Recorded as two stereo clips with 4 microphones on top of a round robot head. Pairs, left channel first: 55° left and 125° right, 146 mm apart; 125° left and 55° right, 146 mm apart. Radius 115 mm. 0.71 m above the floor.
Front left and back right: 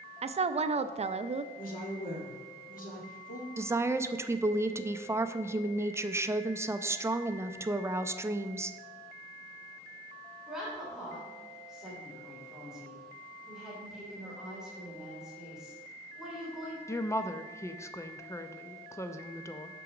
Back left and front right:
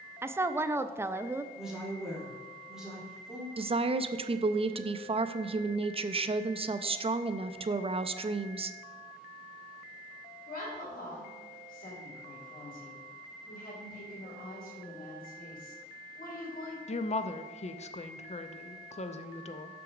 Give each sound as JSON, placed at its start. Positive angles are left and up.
{"t": 0.2, "sound": "a woman speaking", "azimuth_deg": -120, "distance_m": 0.5}
{"t": 1.6, "sound": "a woman speaking", "azimuth_deg": 35, "distance_m": 2.5}
{"t": 3.6, "sound": "a woman speaking", "azimuth_deg": -65, "distance_m": 0.6}
{"t": 10.5, "sound": "a woman speaking", "azimuth_deg": 145, "distance_m": 3.0}
{"t": 16.9, "sound": "a woman speaking", "azimuth_deg": 120, "distance_m": 0.7}